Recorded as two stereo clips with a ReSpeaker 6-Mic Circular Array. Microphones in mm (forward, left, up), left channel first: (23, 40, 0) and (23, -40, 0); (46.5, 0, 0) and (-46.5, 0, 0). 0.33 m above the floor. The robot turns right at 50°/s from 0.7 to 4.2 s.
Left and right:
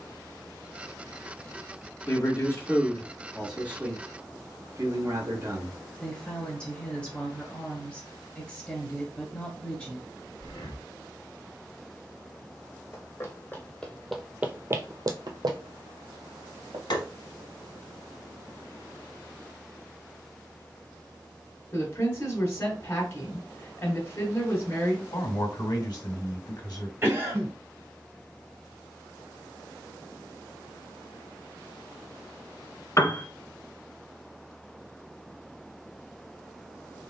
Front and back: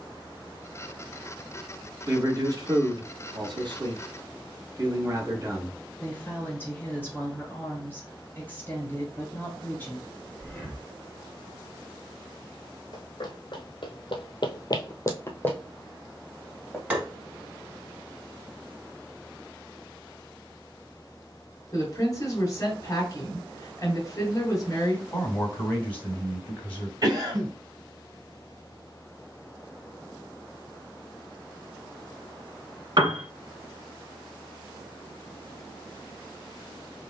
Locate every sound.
2.1 s a man speaking: 120° left, 1.5 m; by 5.8 s 135° right, 1.5 m
6.0 s a woman speaking: 30° left, 1.6 m
10.4 s breathing: 75° left, 1.1 m
12.9 s running footsteps: 40° left, 1.1 m; by 16.8 s 90° right, 1.4 m
16.9 s tapping: 105° left, 1.2 m
21.7 s a woman speaking: 35° left, 1.8 m
25.1 s a man speaking: 70° left, 1.7 m
27.0 s a cough: 145° right, 2.5 m
33.0 s a piano: 145° left, 0.7 m